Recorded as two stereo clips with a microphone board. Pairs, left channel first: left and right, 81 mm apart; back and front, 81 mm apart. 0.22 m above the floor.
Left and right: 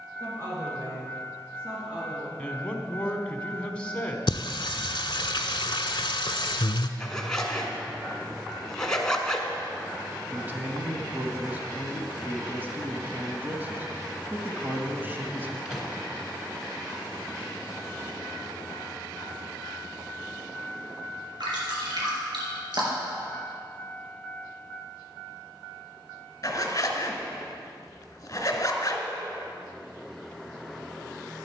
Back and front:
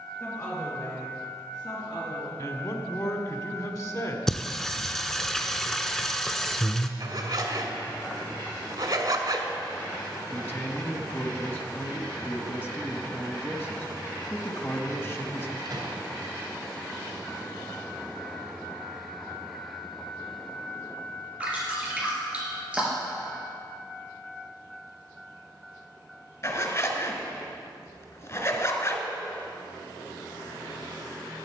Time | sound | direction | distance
0.2 | a woman speaking | 125° right | 4 m
2.4 | a man speaking | 160° left | 1.3 m
4.3 | singing | 95° left | 0.6 m
7.0 | a zipper | 10° left | 1.1 m
10.3 | a man speaking | 140° right | 1.2 m
15.7 | a microwave | 10° right | 2.5 m
21.4 | dripping | 75° right | 3.5 m
26.4 | a zipper | 135° left | 1.2 m